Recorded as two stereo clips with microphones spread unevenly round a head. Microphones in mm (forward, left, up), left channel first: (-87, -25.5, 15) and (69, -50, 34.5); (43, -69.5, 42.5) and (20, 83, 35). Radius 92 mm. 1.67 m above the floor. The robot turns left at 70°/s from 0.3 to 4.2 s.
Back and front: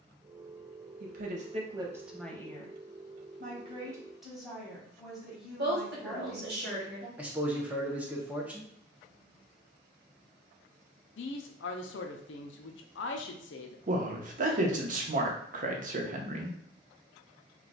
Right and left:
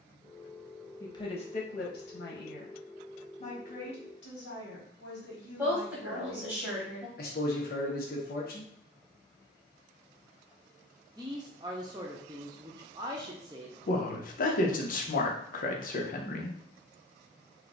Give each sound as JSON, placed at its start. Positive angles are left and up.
{"t": 1.0, "sound": "a woman speaking", "azimuth_deg": -10, "distance_m": 0.8}
{"t": 3.4, "sound": "a woman speaking", "azimuth_deg": -40, "distance_m": 1.2}
{"t": 5.6, "sound": "a woman speaking", "azimuth_deg": 10, "distance_m": 1.3}
{"t": 7.2, "sound": "a man speaking", "azimuth_deg": -85, "distance_m": 0.7}
{"t": 11.2, "sound": "a man speaking", "azimuth_deg": 170, "distance_m": 0.5}
{"t": 13.9, "sound": "a man speaking", "azimuth_deg": -50, "distance_m": 0.8}